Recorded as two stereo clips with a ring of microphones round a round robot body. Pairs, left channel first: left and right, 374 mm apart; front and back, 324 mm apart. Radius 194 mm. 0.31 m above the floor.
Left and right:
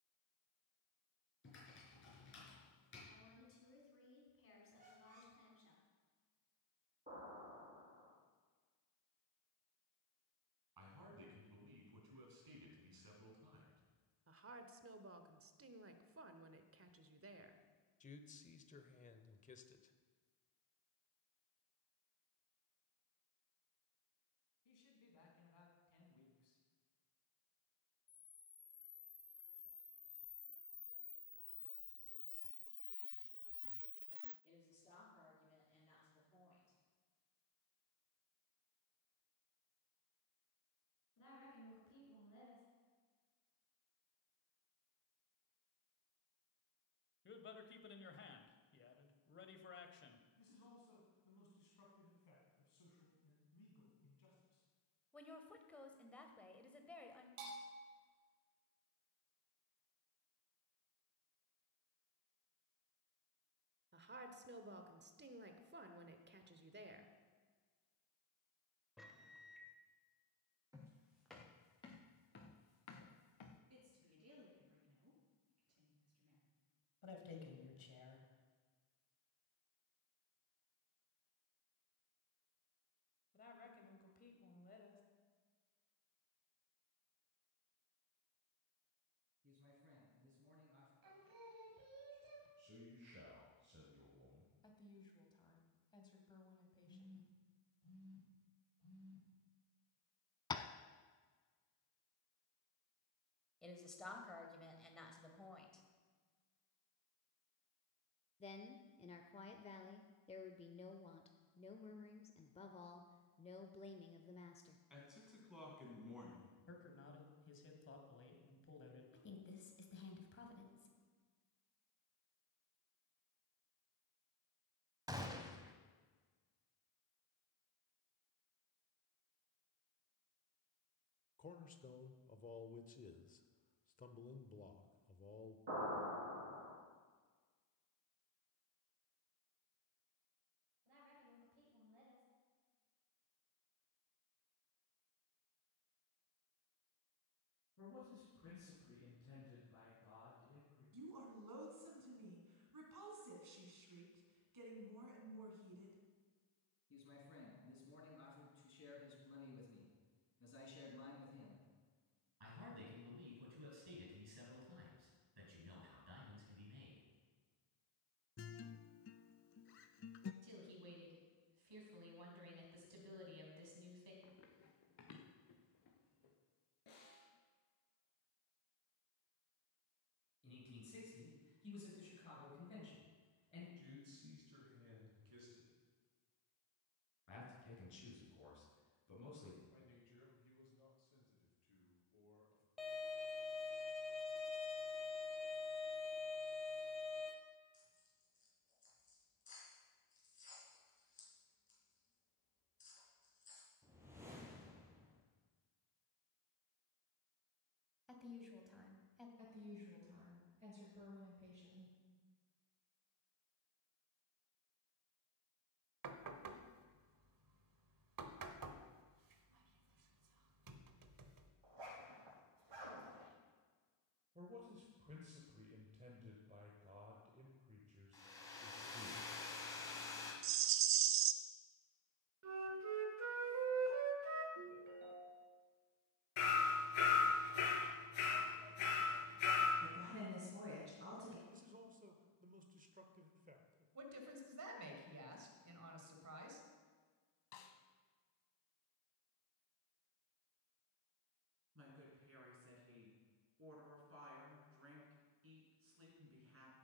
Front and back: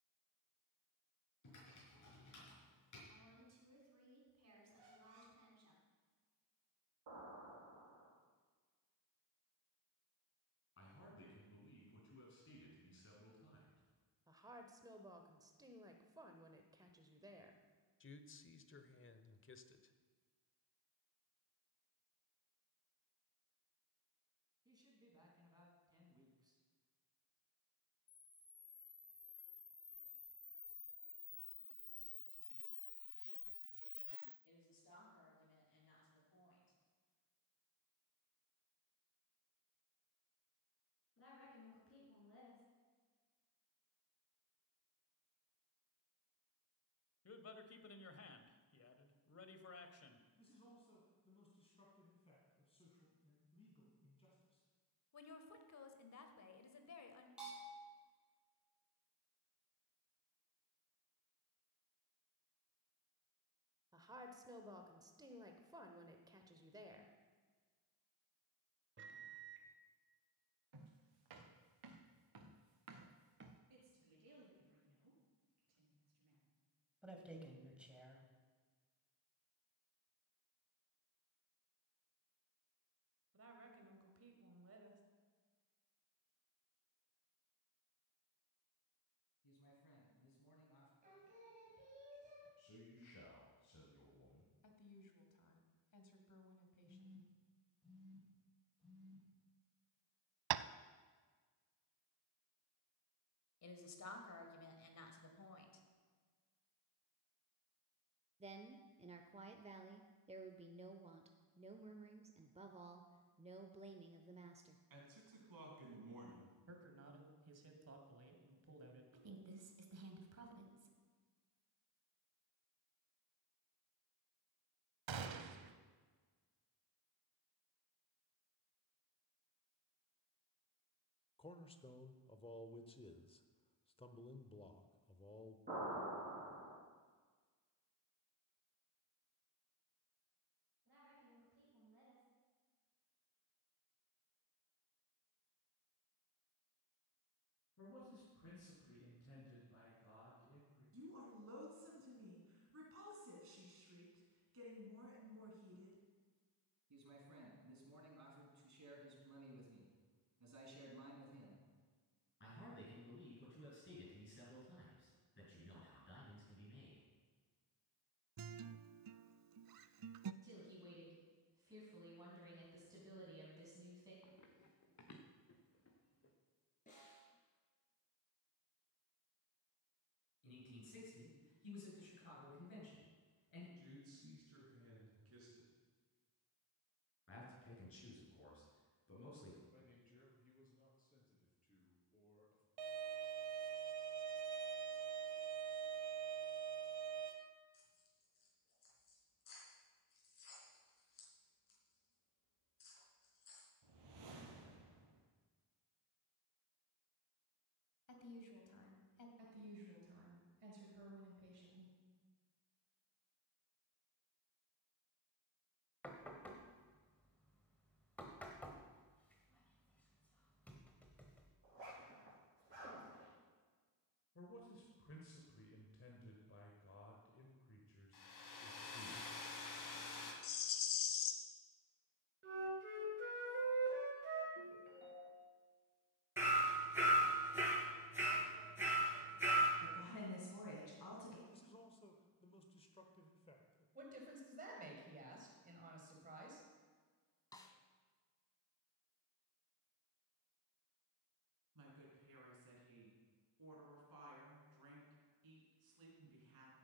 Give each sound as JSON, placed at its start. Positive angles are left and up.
{"t": 1.4, "sound": "typing on a keyboard", "azimuth_deg": 30, "distance_m": 5.5}
{"t": 3.1, "sound": "a woman speaking", "azimuth_deg": 145, "distance_m": 4.0}
{"t": 4.7, "sound": "a squeak", "azimuth_deg": -160, "distance_m": 4.0}
{"t": 7.1, "sound": "an explosion", "azimuth_deg": -160, "distance_m": 6.5}
{"t": 10.8, "sound": "a man speaking", "azimuth_deg": -60, "distance_m": 3.0}
{"t": 14.3, "sound": "a woman speaking", "azimuth_deg": -110, "distance_m": 1.0}
{"t": 18.0, "sound": "a man speaking", "azimuth_deg": 30, "distance_m": 1.1}
{"t": 24.6, "sound": "a man speaking", "azimuth_deg": 105, "distance_m": 4.0}
{"t": 28.1, "sound": "a camera shutter", "azimuth_deg": 35, "distance_m": 3.5}
{"t": 34.4, "sound": "a woman speaking", "azimuth_deg": 15, "distance_m": 6.0}
{"t": 41.2, "sound": "a woman speaking", "azimuth_deg": 50, "distance_m": 5.0}
{"t": 47.2, "sound": "a man speaking", "azimuth_deg": 35, "distance_m": 1.4}
{"t": 50.4, "sound": "a man speaking", "azimuth_deg": 70, "distance_m": 2.5}
{"t": 55.1, "sound": "a woman speaking", "azimuth_deg": 5, "distance_m": 1.5}
{"t": 57.4, "sound": "a bell", "azimuth_deg": -90, "distance_m": 3.5}
{"t": 63.9, "sound": "a woman speaking", "azimuth_deg": -115, "distance_m": 1.0}
{"t": 69.0, "sound": "a microwave", "azimuth_deg": 180, "distance_m": 1.0}
{"t": 70.7, "sound": "footsteps", "azimuth_deg": -170, "distance_m": 3.5}
{"t": 73.7, "sound": "a woman speaking", "azimuth_deg": -145, "distance_m": 6.0}
{"t": 77.0, "sound": "a man speaking", "azimuth_deg": 95, "distance_m": 2.5}
{"t": 83.3, "sound": "a woman speaking", "azimuth_deg": 150, "distance_m": 2.0}
{"t": 89.4, "sound": "a man speaking", "azimuth_deg": -20, "distance_m": 3.5}
{"t": 91.0, "sound": "singing", "azimuth_deg": -110, "distance_m": 2.0}
{"t": 92.6, "sound": "a man speaking", "azimuth_deg": -35, "distance_m": 1.8}
{"t": 94.6, "sound": "a woman speaking", "azimuth_deg": 10, "distance_m": 2.0}
{"t": 96.8, "sound": "a phone buzzing", "azimuth_deg": 75, "distance_m": 7.0}
{"t": 100.5, "sound": "tapping", "azimuth_deg": 170, "distance_m": 0.5}
{"t": 103.6, "sound": "a woman speaking", "azimuth_deg": 0, "distance_m": 1.9}
{"t": 108.4, "sound": "a woman speaking", "azimuth_deg": 140, "distance_m": 0.9}
{"t": 114.9, "sound": "a man speaking", "azimuth_deg": 180, "distance_m": 4.0}
{"t": 116.7, "sound": "a man speaking", "azimuth_deg": 145, "distance_m": 2.0}
{"t": 119.1, "sound": "a woman speaking", "azimuth_deg": 145, "distance_m": 2.5}
{"t": 125.1, "sound": "a gunshot", "azimuth_deg": -170, "distance_m": 1.0}
{"t": 131.4, "sound": "a man speaking", "azimuth_deg": 50, "distance_m": 1.0}
{"t": 135.7, "sound": "an explosion", "azimuth_deg": -110, "distance_m": 6.0}
{"t": 140.8, "sound": "a woman speaking", "azimuth_deg": -115, "distance_m": 6.0}
{"t": 147.8, "sound": "a man speaking", "azimuth_deg": 40, "distance_m": 5.0}
{"t": 150.9, "sound": "a woman speaking", "azimuth_deg": -125, "distance_m": 3.0}
{"t": 156.9, "sound": "a man speaking", "azimuth_deg": 150, "distance_m": 3.5}
{"t": 162.4, "sound": "a man speaking", "azimuth_deg": -65, "distance_m": 4.5}
{"t": 168.4, "sound": "a guitar", "azimuth_deg": 150, "distance_m": 0.6}
{"t": 170.4, "sound": "a woman speaking", "azimuth_deg": -100, "distance_m": 3.5}
{"t": 174.2, "sound": "running footsteps", "azimuth_deg": 30, "distance_m": 2.5}
{"t": 176.9, "sound": "a snare drum", "azimuth_deg": 65, "distance_m": 4.5}
{"t": 180.4, "sound": "a man speaking", "azimuth_deg": 15, "distance_m": 7.0}
{"t": 183.8, "sound": "a man speaking", "azimuth_deg": -125, "distance_m": 5.0}
{"t": 187.3, "sound": "a man speaking", "azimuth_deg": 50, "distance_m": 6.5}
{"t": 189.7, "sound": "a man speaking", "azimuth_deg": 65, "distance_m": 6.0}
{"t": 192.8, "sound": "a violin", "azimuth_deg": 180, "distance_m": 1.6}
{"t": 197.7, "sound": "tearing paper", "azimuth_deg": 20, "distance_m": 4.5}
{"t": 203.8, "sound": "a whoosh", "azimuth_deg": -175, "distance_m": 2.0}
{"t": 208.1, "sound": "a woman speaking", "azimuth_deg": 0, "distance_m": 2.5}
{"t": 209.4, "sound": "a woman speaking", "azimuth_deg": -165, "distance_m": 6.5}
{"t": 216.0, "sound": "knocking", "azimuth_deg": -85, "distance_m": 1.0}
{"t": 221.6, "sound": "a zipper", "azimuth_deg": -115, "distance_m": 6.0}
{"t": 224.3, "sound": "a man speaking", "azimuth_deg": -25, "distance_m": 1.4}
{"t": 228.1, "sound": "a hair dryer", "azimuth_deg": 10, "distance_m": 2.5}
{"t": 230.4, "sound": "a rattle", "azimuth_deg": -50, "distance_m": 0.6}
{"t": 232.4, "sound": "a flute", "azimuth_deg": -125, "distance_m": 1.4}
{"t": 234.6, "sound": "a ringtone", "azimuth_deg": -135, "distance_m": 2.5}
{"t": 236.4, "sound": "hammering", "azimuth_deg": 95, "distance_m": 4.0}
{"t": 239.8, "sound": "a woman speaking", "azimuth_deg": -30, "distance_m": 3.0}
{"t": 241.5, "sound": "a man speaking", "azimuth_deg": -50, "distance_m": 1.3}
{"t": 243.9, "sound": "a woman speaking", "azimuth_deg": -120, "distance_m": 2.0}
{"t": 247.5, "sound": "a snare drum", "azimuth_deg": 80, "distance_m": 1.5}
{"t": 251.8, "sound": "a woman speaking", "azimuth_deg": -145, "distance_m": 4.5}